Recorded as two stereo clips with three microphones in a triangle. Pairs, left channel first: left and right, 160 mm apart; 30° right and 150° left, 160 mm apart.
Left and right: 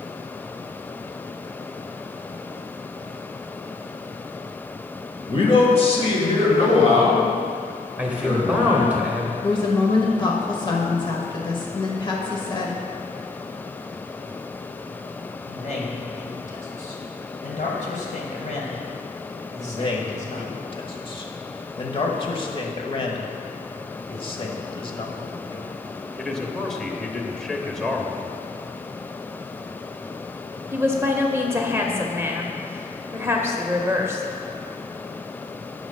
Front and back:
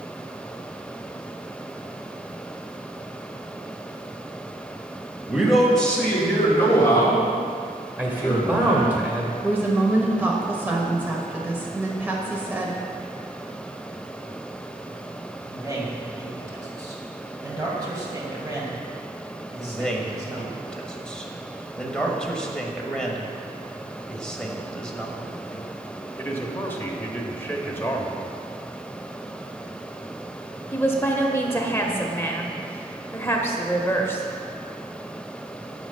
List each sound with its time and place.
5.3 s a man speaking: 75° left, 1.5 m; by 9.0 s 35° left, 6 m
8.0 s a man speaking: 155° right, 1.4 m
9.4 s a woman speaking: 85° left, 1.0 m
15.5 s a man speaking: 90° left, 2 m
19.6 s a man speaking: 55° left, 1.1 m
26.2 s a man speaking: 10° left, 0.9 m
30.7 s a woman speaking: 60° right, 0.8 m